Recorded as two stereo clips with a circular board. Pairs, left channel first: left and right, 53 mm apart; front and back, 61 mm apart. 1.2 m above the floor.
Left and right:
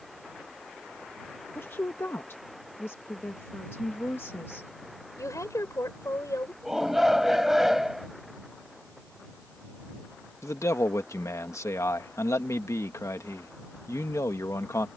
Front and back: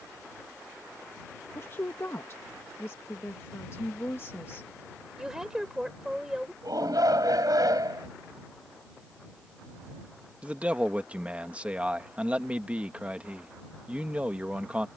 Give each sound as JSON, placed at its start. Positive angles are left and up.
{"t": 1.6, "sound": "a woman speaking", "azimuth_deg": 50}
{"t": 5.2, "sound": "a woman speaking", "azimuth_deg": 100}
{"t": 6.6, "sound": "a shout", "azimuth_deg": -175}
{"t": 10.4, "sound": "a man speaking", "azimuth_deg": 110}